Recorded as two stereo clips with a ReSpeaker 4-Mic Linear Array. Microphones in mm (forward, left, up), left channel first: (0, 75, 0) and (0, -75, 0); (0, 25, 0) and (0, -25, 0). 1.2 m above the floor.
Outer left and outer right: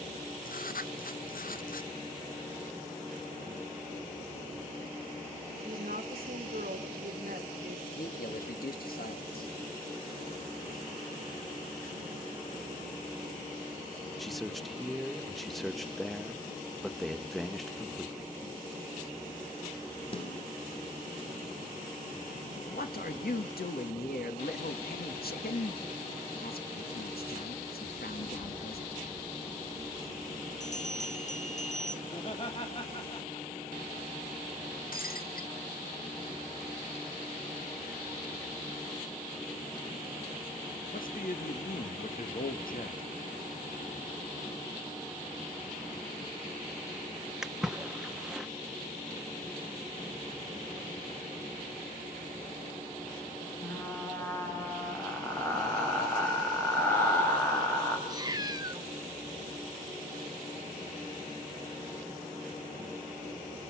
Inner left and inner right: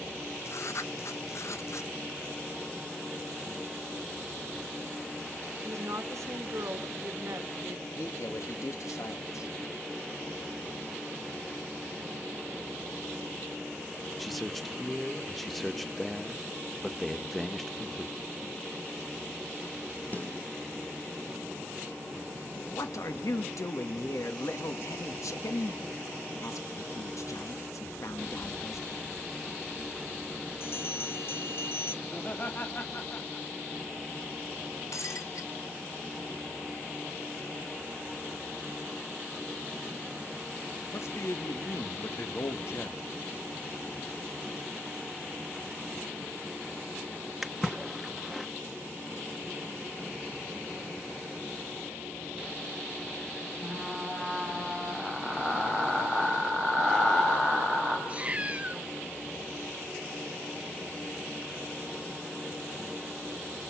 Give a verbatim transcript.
You're not the same girl that we had met. Rachel was reduced to silence. She searched here and she searched there, but they had vanished completely. What are you doing here, little penny chicken? Asked the phoenix giant as he frowned down at his head. What's the idiot doing with his old jet?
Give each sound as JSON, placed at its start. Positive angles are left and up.
{"t": 0.5, "sound": "writing", "side_deg": 65, "distance_m": 0.7}
{"t": 5.6, "sound": "a woman speaking", "side_deg": -65, "distance_m": 2.0}
{"t": 8.0, "sound": "a man speaking", "side_deg": 70, "distance_m": 2.0}
{"t": 14.2, "sound": "a man speaking", "side_deg": 0, "distance_m": 1.5}
{"t": 20.1, "sound": "a snare drum", "side_deg": 35, "distance_m": 2.5}
{"t": 22.7, "sound": "a man speaking", "side_deg": 80, "distance_m": 1.9}
{"t": 27.9, "sound": "a child speaking", "side_deg": -45, "distance_m": 9.0}
{"t": 30.6, "sound": "a bell", "side_deg": 50, "distance_m": 1.0}
{"t": 32.0, "sound": "laughter", "side_deg": 40, "distance_m": 2.5}
{"t": 34.9, "sound": "breaking glass", "side_deg": 70, "distance_m": 2.5}
{"t": 40.9, "sound": "a man speaking", "side_deg": 65, "distance_m": 1.7}
{"t": 47.4, "sound": "a splash", "side_deg": -5, "distance_m": 1.1}
{"t": 53.6, "sound": "frying", "side_deg": 15, "distance_m": 5.5}
{"t": 58.1, "sound": "a cat meowing", "side_deg": -25, "distance_m": 1.0}